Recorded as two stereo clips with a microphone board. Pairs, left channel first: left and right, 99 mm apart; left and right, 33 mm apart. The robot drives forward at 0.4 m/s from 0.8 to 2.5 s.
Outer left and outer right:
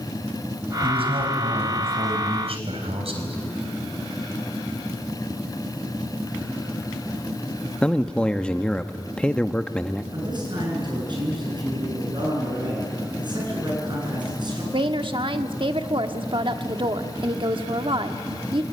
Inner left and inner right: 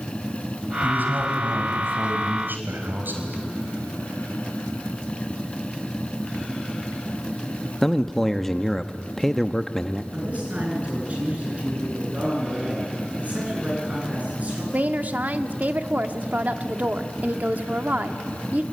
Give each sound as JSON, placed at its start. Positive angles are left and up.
{"t": 0.8, "sound": "a man speaking", "side_deg": -65, "distance_m": 4.5}
{"t": 7.8, "sound": "a man speaking", "side_deg": 10, "distance_m": 0.6}
{"t": 10.1, "sound": "a man speaking", "side_deg": -45, "distance_m": 9.5}
{"t": 14.7, "sound": "a woman speaking", "side_deg": -55, "distance_m": 1.2}